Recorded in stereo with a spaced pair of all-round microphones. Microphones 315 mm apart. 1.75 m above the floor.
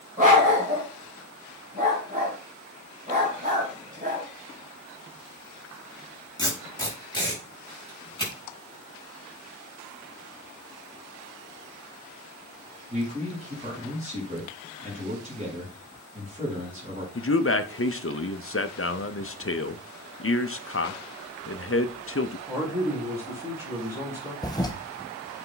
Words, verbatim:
We agree to keep our own secret and to work together in furtherance of our... He drew back hastily and sat down on his tail, ears cocked and head tilted. Hard-hitting was the future of his own stuff.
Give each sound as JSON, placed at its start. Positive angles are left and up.
{"t": 0.2, "sound": "a dog barking", "side_deg": -25, "distance_m": 3.5}
{"t": 6.4, "sound": "tape being pulled", "side_deg": 15, "distance_m": 5.0}
{"t": 12.9, "sound": "a man speaking", "side_deg": -20, "distance_m": 5.5}
{"t": 17.1, "sound": "a man speaking", "side_deg": 45, "distance_m": 0.6}
{"t": 22.5, "sound": "a man speaking", "side_deg": -10, "distance_m": 4.0}
{"t": 24.4, "sound": "a toilet flushing", "side_deg": 10, "distance_m": 0.9}